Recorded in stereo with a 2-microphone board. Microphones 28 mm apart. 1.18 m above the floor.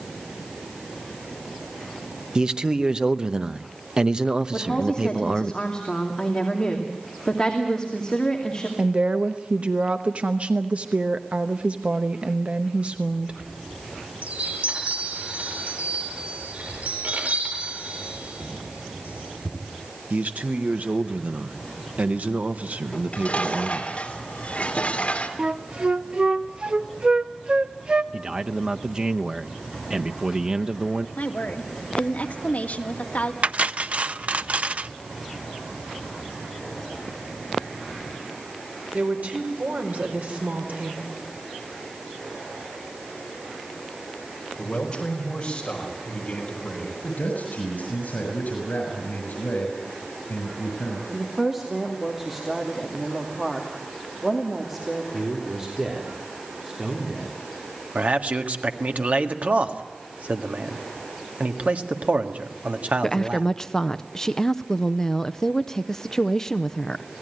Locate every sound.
2.4 s a man speaking: 35° right (ahead or behind), 0.9 m
4.5 s a woman speaking: 20° left (ahead or behind), 2.5 m
8.8 s a woman speaking: 55° right (ahead or behind), 0.9 m
13.3 s a chime: 70° right (ahead or behind), 9 m
20.1 s a man speaking: 65° right (ahead or behind), 1.3 m
22.9 s dishes clattering: 45° left (ahead or behind), 2.5 m
25.4 s a flute: 45° right (ahead or behind), 1.0 m
28.1 s a man speaking: 30° right (ahead or behind), 0.7 m
31.2 s a woman speaking: 60° left (ahead or behind), 2 m
33.4 s cutlery clinking: 55° right (ahead or behind), 0.6 m
38.9 s a woman speaking: 80° right, 5 m
44.6 s a man speaking: 30° left (ahead or behind), 5.5 m
47.0 s a man speaking: 75° left (ahead or behind), 6.5 m
51.1 s a woman speaking: 10° right (ahead or behind), 2.5 m
55.1 s a man speaking: 30° right (ahead or behind), 3.5 m
58.0 s a man speaking: 65° right (ahead or behind), 1.7 m
63.0 s a woman speaking: 20° left (ahead or behind), 0.6 m